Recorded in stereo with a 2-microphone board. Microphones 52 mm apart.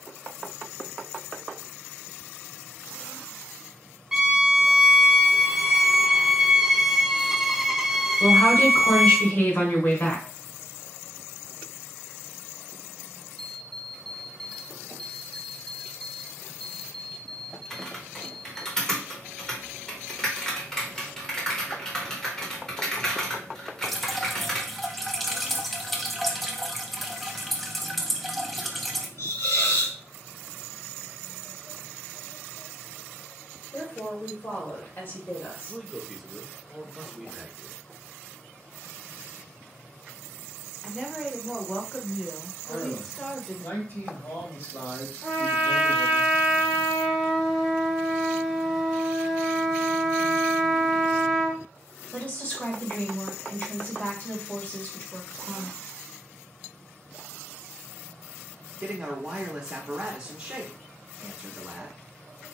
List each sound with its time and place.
4.1 s a violin: 10° right (ahead or behind), 0.6 m
8.2 s a woman speaking: 40° left (ahead or behind), 2 m
13.4 s an alarm clock: 10° left (ahead or behind), 0.6 m
17.7 s typing on a keyboard: 15° left (ahead or behind), 1.2 m
23.8 s dripping: centre (ahead or behind), 0.6 m
29.2 s a hiss: 70° left (ahead or behind), 1.0 m
33.7 s a woman speaking: 45° left (ahead or behind), 1.8 m
35.7 s a man speaking: centre (ahead or behind), 0.8 m
40.8 s a woman speaking: centre (ahead or behind), 1.0 m
42.6 s a man speaking: 50° left (ahead or behind), 2 m
45.2 s a trumpet: 5° right (ahead or behind), 1.3 m
52.1 s a woman speaking: 30° left (ahead or behind), 2.0 m
58.8 s a man speaking: 20° right (ahead or behind), 1.0 m